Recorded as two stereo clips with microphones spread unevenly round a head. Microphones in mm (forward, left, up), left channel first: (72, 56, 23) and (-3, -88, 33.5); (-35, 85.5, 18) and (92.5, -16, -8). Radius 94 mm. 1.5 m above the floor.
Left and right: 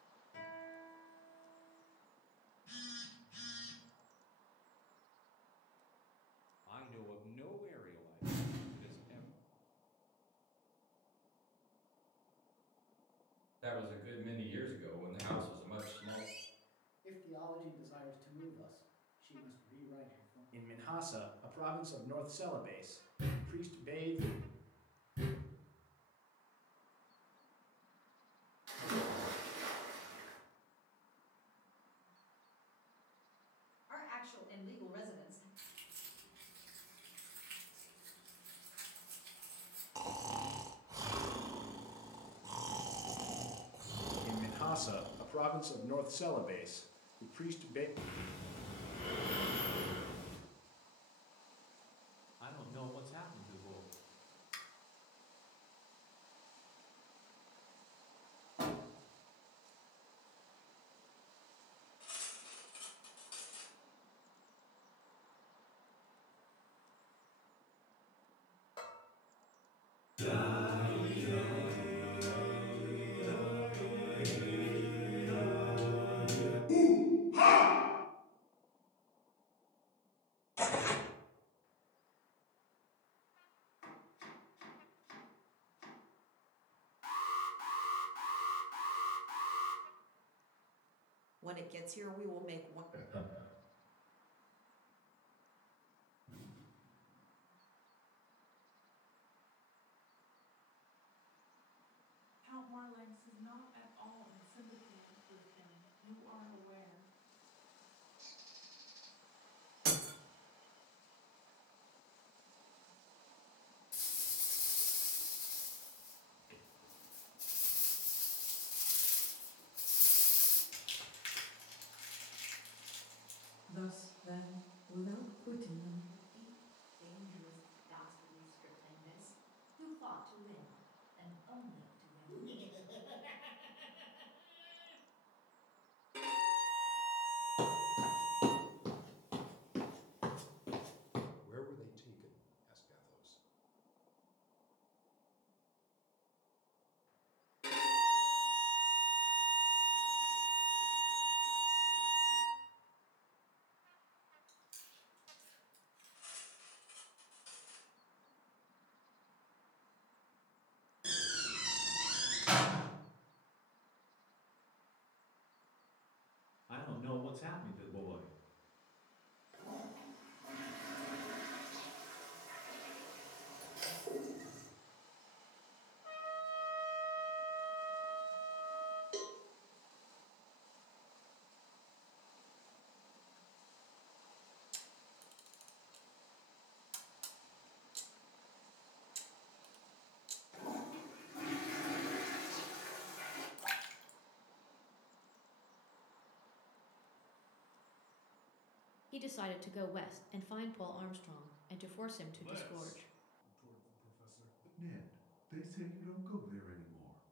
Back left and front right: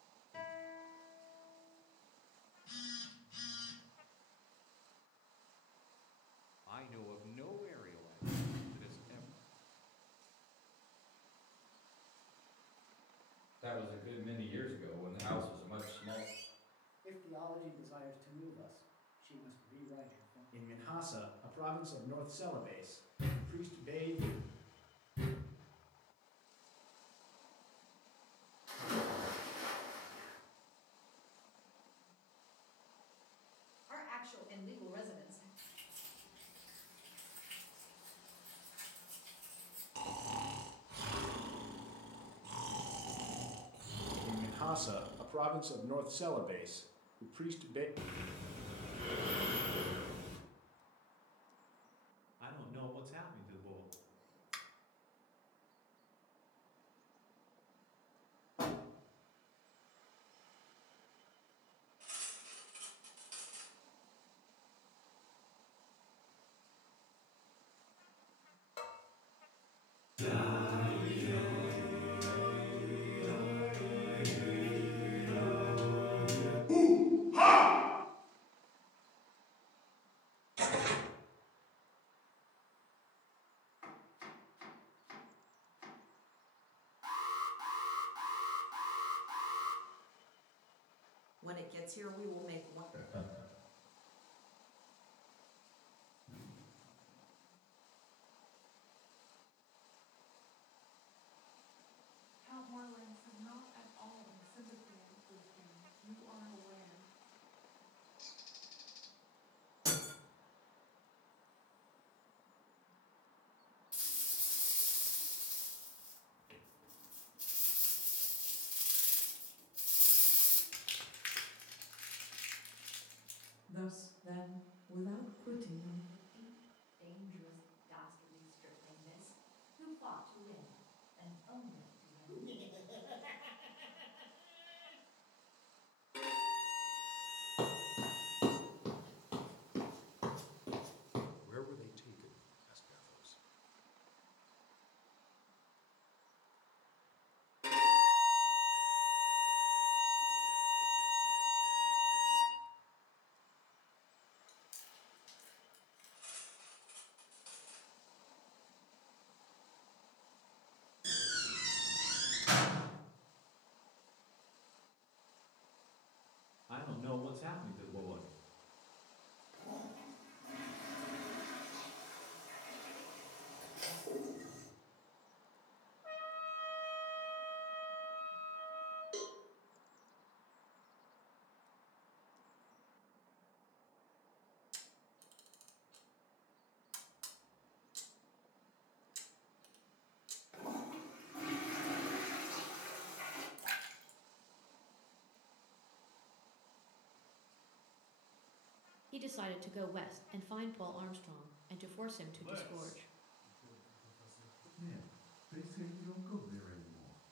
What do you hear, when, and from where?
0.3 s a guitar: 60° left, 1.5 m
2.7 s a phone buzzing: 135° left, 1.2 m
6.7 s a man speaking: 105° left, 0.5 m
8.2 s an explosion: 120° right, 1.5 m
13.6 s a man speaking: 110° right, 2 m
15.2 s a squeak: 35° right, 0.7 m
17.0 s a man speaking: 35° left, 1.6 m
20.5 s a man speaking: 85° right, 0.9 m
23.2 s a thud: 105° right, 2.5 m
28.7 s a splash: 110° right, 1.3 m
33.9 s a woman speaking: 65° left, 1.4 m
35.6 s keys jangling: 95° right, 1.2 m
40.0 s snoring: 45° right, 0.5 m
44.2 s a man speaking: 25° left, 0.7 m
48.0 s breathing: 10° left, 2.0 m
52.4 s a man speaking: straight ahead, 0.9 m
53.9 s a pop: 60° left, 0.5 m
58.6 s a door slam: 155° right, 1.6 m
62.0 s cutlery clinking: 5° left, 1.0 m
68.8 s a bell: 125° left, 0.7 m
70.2 s singing: 20° left, 2 m
76.7 s a shout: 55° left, 0.5 m
80.6 s tearing paper: 15° right, 0.5 m
83.8 s chopping: 40° left, 2.5 m
87.0 s an alarm: 30° left, 1.1 m
91.4 s a woman speaking: 75° right, 0.7 m
92.9 s laughter: 105° right, 2.5 m
96.3 s an explosion: 140° right, 2 m
102.4 s a woman speaking: 120° right, 2.5 m
108.2 s a bird: 170° left, 0.8 m
109.8 s breaking glass: 115° right, 1.3 m
113.9 s a rattle: 50° left, 2.0 m
120.7 s crumpling: 90° left, 0.9 m
123.7 s a woman speaking: 25° left, 2 m
126.1 s a woman speaking: 105° right, 2 m
132.3 s laughter: 35° left, 1.8 m
136.1 s a violin: 170° right, 1.0 m
137.6 s footsteps: 145° right, 2 m; by 141.3 s 20° left, 1.8 m
141.4 s a man speaking: 135° left, 0.6 m
147.6 s a violin: 35° left, 1.6 m
154.5 s chewing: straight behind, 0.9 m
156.1 s cutlery clinking: 65° left, 2.5 m
161.0 s a door slam: 35° right, 0.8 m
166.7 s a man speaking: 20° left, 0.9 m
169.5 s a toilet flushing: 95° right, 1.3 m
176.0 s a trumpet: 75° left, 0.8 m
179.1 s a cowbell: 75° right, 1.0 m
184.7 s a camera shutter: 65° right, 0.6 m
190.5 s a toilet flushing: 50° left, 1.4 m
193.6 s a splash: 20° right, 0.7 m
199.1 s a woman speaking: 15° left, 0.6 m
202.3 s a man speaking: 30° left, 2 m
204.8 s a man speaking: 80° right, 1.4 m